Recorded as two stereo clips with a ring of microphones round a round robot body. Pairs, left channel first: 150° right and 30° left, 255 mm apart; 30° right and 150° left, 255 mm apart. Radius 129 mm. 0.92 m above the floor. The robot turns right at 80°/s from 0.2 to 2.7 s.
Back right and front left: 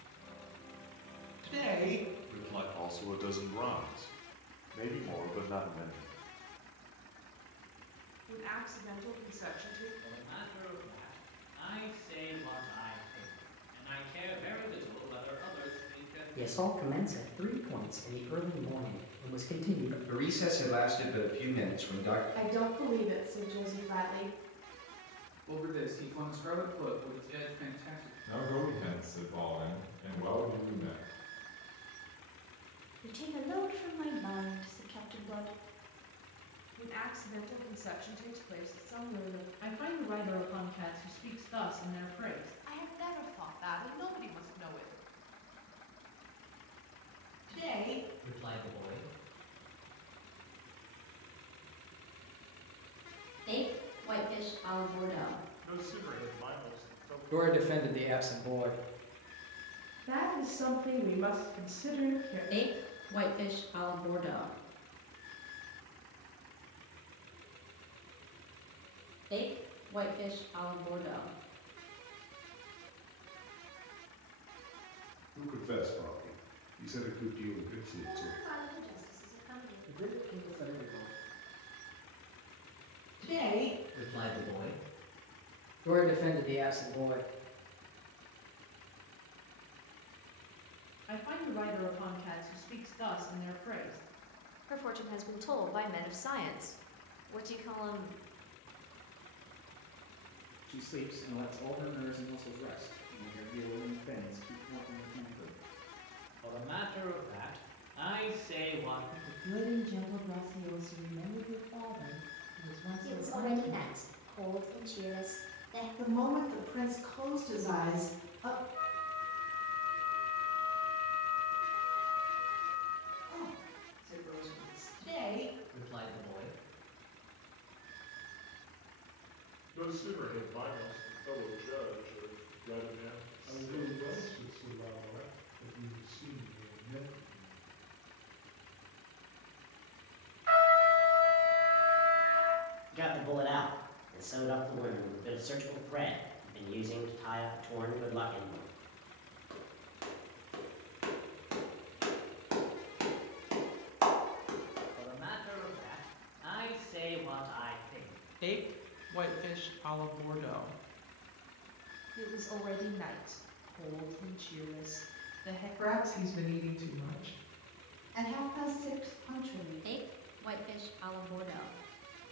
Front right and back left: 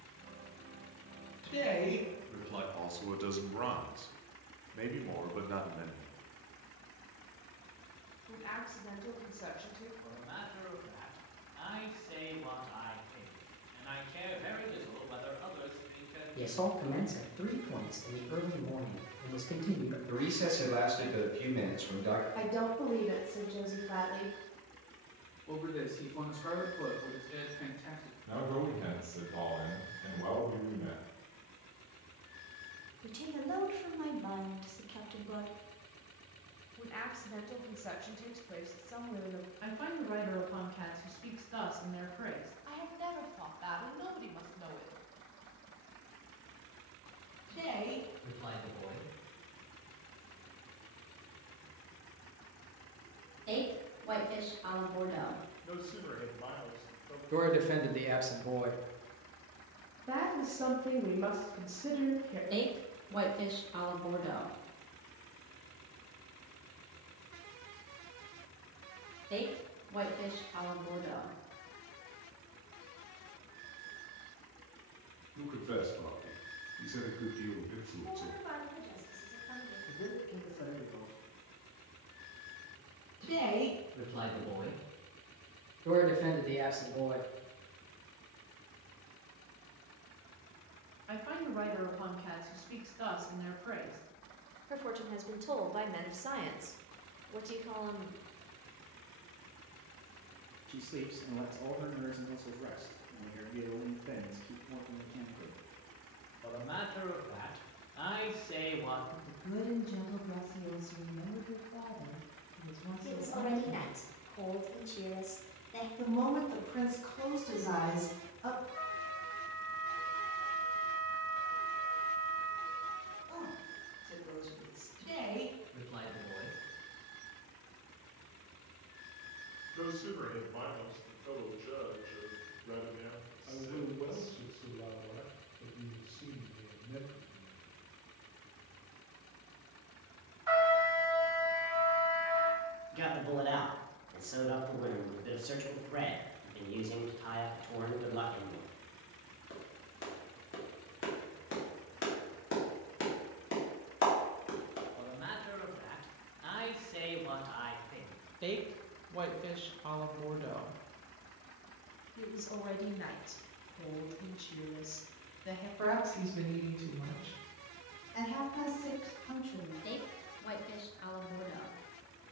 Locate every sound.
1.4 s a man speaking: 5° right, 0.7 m; by 2.6 s 95° left, 0.7 m
2.7 s a man speaking: 145° left, 0.5 m
8.3 s a woman speaking: 40° left, 0.8 m
10.0 s a man speaking: 145° right, 1.0 m
16.4 s a man speaking: 85° right, 0.7 m
20.1 s a man speaking: 175° left, 1.3 m
22.4 s a woman speaking: 50° left, 0.8 m
25.5 s a man speaking: 55° left, 1.5 m
28.2 s a man speaking: 170° left, 0.8 m
33.0 s a woman speaking: 125° left, 0.9 m
36.8 s a woman speaking: 115° right, 0.6 m
39.6 s a woman speaking: 175° left, 1.2 m
42.7 s a woman speaking: 140° right, 0.6 m
47.5 s a man speaking: 70° left, 1.8 m
53.5 s a woman speaking: 145° left, 1.8 m
55.6 s a man speaking: 40° left, 0.7 m
57.3 s a man speaking: 90° left, 0.5 m
60.1 s a woman speaking: 70° left, 0.7 m
62.5 s a woman speaking: 150° right, 0.7 m
69.3 s a woman speaking: 100° left, 0.9 m
75.3 s a man speaking: 120° left, 1.7 m
78.0 s a woman speaking: 95° left, 1.9 m
79.9 s a man speaking: 10° right, 0.6 m
83.2 s a man speaking: 170° left, 1.1 m
85.8 s a man speaking: 175° left, 1.0 m
91.1 s a woman speaking: 155° left, 1.1 m
94.7 s a woman speaking: 150° right, 0.5 m
100.7 s a man speaking: straight behind, 0.5 m
106.4 s a man speaking: 25° left, 0.7 m
109.1 s a woman speaking: 45° right, 0.8 m
113.0 s a woman speaking: 20° right, 0.7 m
116.0 s a woman speaking: 100° left, 1.5 m
118.7 s a flute: 45° left, 2.0 m
123.3 s a woman speaking: 80° left, 1.7 m
125.0 s a man speaking: 120° left, 1.5 m
129.7 s a man speaking: 160° left, 1.9 m
133.5 s a man speaking: 70° left, 1.3 m
140.5 s a trumpet: 75° left, 0.8 m
142.9 s a man speaking: 120° left, 1.1 m
149.5 s a clap: 10° left, 0.9 m
155.0 s a man speaking: 110° left, 0.8 m
158.4 s a woman speaking: 140° right, 0.5 m
162.2 s a woman speaking: 65° right, 0.7 m
165.8 s a woman speaking: 170° left, 0.9 m
168.1 s a woman speaking: 35° left, 1.8 m
169.8 s a woman speaking: 15° left, 0.5 m